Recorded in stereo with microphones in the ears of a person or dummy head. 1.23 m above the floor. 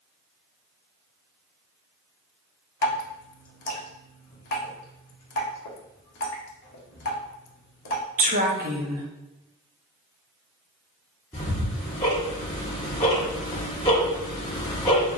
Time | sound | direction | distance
2.8 | dripping | 60° left (ahead or behind) | 0.7 m
8.2 | a woman speaking | 45° right (ahead or behind) | 0.5 m
11.3 | ticking | 15° left (ahead or behind) | 1.4 m